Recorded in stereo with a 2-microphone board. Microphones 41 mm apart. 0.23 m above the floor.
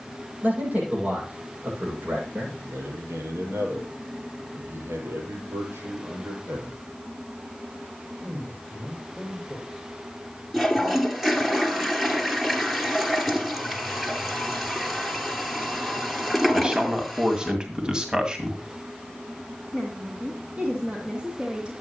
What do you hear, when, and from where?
0.4 s a man speaking: 45° right (ahead or behind), 8 m
2.6 s a man speaking: 80° right, 6 m
8.2 s a man speaking: centre (ahead or behind), 5 m
10.5 s a toilet flushing: 5° right (ahead or behind), 2 m
16.5 s a man speaking: 20° right (ahead or behind), 1.8 m
19.7 s a woman speaking: 25° right (ahead or behind), 2.5 m